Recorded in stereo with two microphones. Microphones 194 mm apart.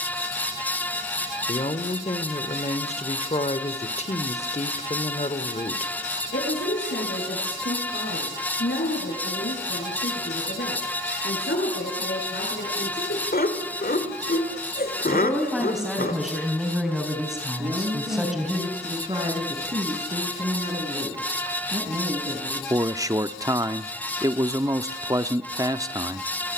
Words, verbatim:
The only thing that remains to be fried is the tea steeped from the nettle root. It was in centers of distinct bodies, none of which are uniform to do with the rest, and some of which had a positive antiquity. I really find a sad pleasure in lingering over these times with such a hint to be fried as the tea steeped from the nettle root. For a short time, it was a most pleasant pastime.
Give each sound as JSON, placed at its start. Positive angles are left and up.
{"t": 1.5, "sound": "a woman speaking", "side_deg": 35, "distance_m": 1.4}
{"t": 6.3, "sound": "a woman speaking", "side_deg": 75, "distance_m": 9.5}
{"t": 13.3, "sound": "laughter", "side_deg": 50, "distance_m": 2.0}
{"t": 15.1, "sound": "a woman speaking", "side_deg": 0, "distance_m": 4.5}
{"t": 17.6, "sound": "a woman speaking", "side_deg": -30, "distance_m": 4.5}
{"t": 22.7, "sound": "a man speaking", "side_deg": -20, "distance_m": 0.7}